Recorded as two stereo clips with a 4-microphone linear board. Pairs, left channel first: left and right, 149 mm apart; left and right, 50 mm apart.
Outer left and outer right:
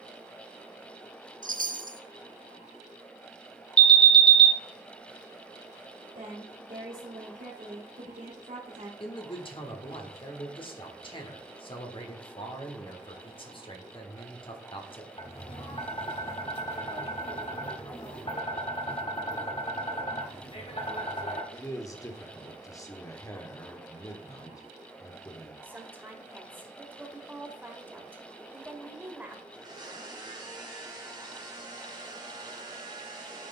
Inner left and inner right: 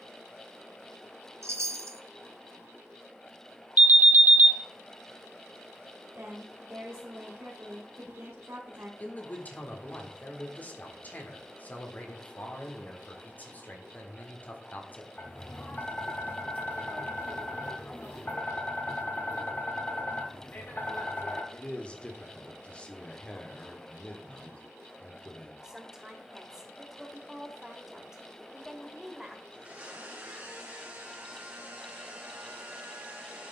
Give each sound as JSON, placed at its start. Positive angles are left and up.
{"t": 1.4, "sound": "a chime", "side_deg": -65, "distance_m": 0.6}
{"t": 3.8, "sound": "an alarm", "side_deg": -30, "distance_m": 1.0}
{"t": 6.2, "sound": "a woman speaking", "side_deg": -60, "distance_m": 1.9}
{"t": 9.0, "sound": "a man speaking", "side_deg": 35, "distance_m": 1.4}
{"t": 15.2, "sound": "tapping", "side_deg": 40, "distance_m": 1.4}
{"t": 21.5, "sound": "a man speaking", "side_deg": 20, "distance_m": 1.3}
{"t": 25.6, "sound": "a woman speaking", "side_deg": -10, "distance_m": 1.6}
{"t": 29.5, "sound": "a blender", "side_deg": -30, "distance_m": 2.5}